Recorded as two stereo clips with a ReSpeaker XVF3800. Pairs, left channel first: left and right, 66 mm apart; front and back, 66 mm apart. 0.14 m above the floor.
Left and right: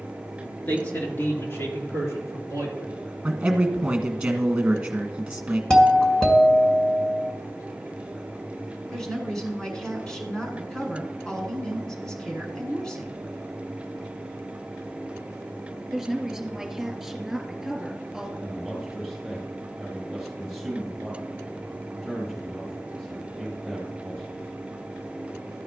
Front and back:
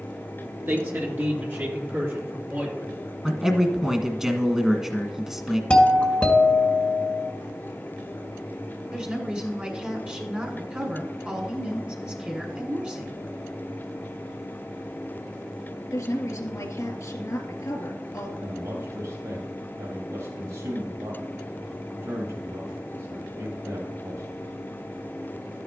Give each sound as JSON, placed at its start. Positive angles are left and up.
{"t": 0.7, "sound": "a man speaking", "azimuth_deg": 145, "distance_m": 2.0}
{"t": 3.2, "sound": "a man speaking", "azimuth_deg": -120, "distance_m": 1.4}
{"t": 5.7, "sound": "a doorbell", "azimuth_deg": 35, "distance_m": 1.6}
{"t": 8.9, "sound": "a woman speaking", "azimuth_deg": 150, "distance_m": 1.3}
{"t": 15.9, "sound": "a woman speaking", "azimuth_deg": 0, "distance_m": 2.5}
{"t": 18.4, "sound": "a man speaking", "azimuth_deg": 180, "distance_m": 3.0}